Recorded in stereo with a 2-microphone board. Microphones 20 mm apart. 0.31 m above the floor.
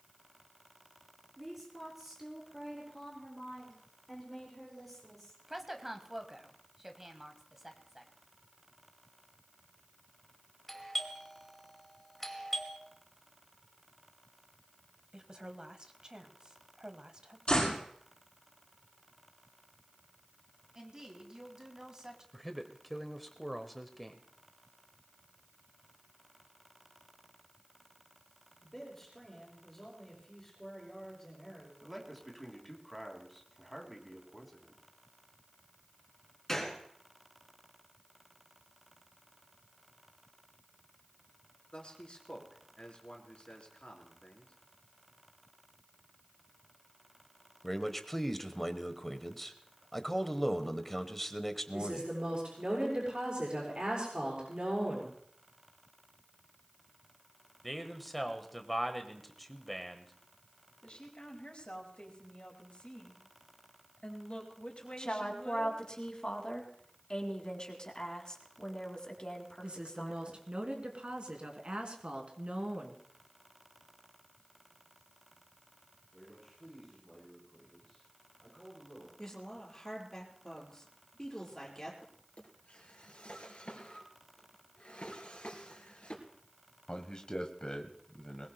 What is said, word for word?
These thoughts still preyed upon her mind and made her listless. Presto con fuoco, Chopin marks the second segment. It was her last chance, her last hope. Indeed, you'll do no such... Prohibit the killing of squirrels as game. The bit of strand was only a few square yards in area. The likeness between the two crimes can hardly be a coincidence. Thus he spoke, as one who says common things. Very much pleased with my new acquaintance, I called alone on the Countess the next morning. This is the most noted deposit of asphalt known. They themselves divided into two bands. But she found herself facing the open sea. And look which way Shall I pour out the tea, Father? Amy ventured to ask when there was again perfect This is the silence. most noted deposit of asphalt known. Very much pleased with my new acquaintance. I called alone. There's a lot of hardback bugs. Beetles, I get. On his deathbed, with an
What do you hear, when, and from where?
1.4 s a woman speaking: 15° right (ahead or behind), 4.5 m; by 5.4 s 5° right (ahead or behind), 7.5 m
5.5 s a woman speaking: 15° right (ahead or behind), 1.6 m
10.7 s a doorbell: 10° left (ahead or behind), 2 m
15.1 s a woman speaking: 40° right (ahead or behind), 1.5 m
17.5 s a door slam: 40° left (ahead or behind), 5.5 m
20.8 s a woman speaking: 30° right (ahead or behind), 2.5 m
22.3 s a man speaking: centre (ahead or behind), 0.9 m
28.6 s a man speaking: 15° left (ahead or behind), 5.5 m
31.8 s a man speaking: centre (ahead or behind), 2.5 m
36.5 s a gunshot: 10° left (ahead or behind), 3 m
41.7 s a man speaking: 50° left (ahead or behind), 4 m
47.6 s a man speaking: 10° left (ahead or behind), 1.2 m
51.7 s a woman speaking: 50° right (ahead or behind), 6 m
57.6 s a man speaking: centre (ahead or behind), 1.3 m
60.8 s a woman speaking: 60° left (ahead or behind), 4.5 m
65.0 s a woman speaking: 40° left (ahead or behind), 3 m
69.6 s a woman speaking: 55° right (ahead or behind), 2.5 m
76.1 s a man speaking: 10° right (ahead or behind), 7.5 m
79.2 s a woman speaking: 25° left (ahead or behind), 5 m
82.0 s a drawer: 80° left, 3 m
86.9 s a man speaking: 40° left (ahead or behind), 1.3 m